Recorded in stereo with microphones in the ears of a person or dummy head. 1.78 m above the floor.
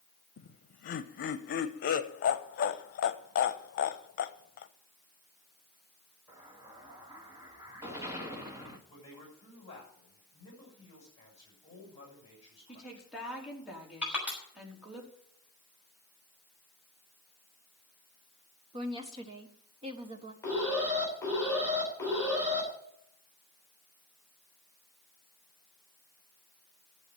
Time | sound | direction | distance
0.4 | laughter | 50° left (ahead or behind) | 1.1 m
6.3 | an explosion | 20° right (ahead or behind) | 2 m
8.9 | a man speaking | 30° left (ahead or behind) | 7.5 m
12.7 | a woman speaking | 5° right (ahead or behind) | 3.5 m
14.0 | crushing | 10° right (ahead or behind) | 6.5 m
18.7 | a woman speaking | 35° right (ahead or behind) | 1.5 m
20.4 | an alarm | 15° left (ahead or behind) | 8 m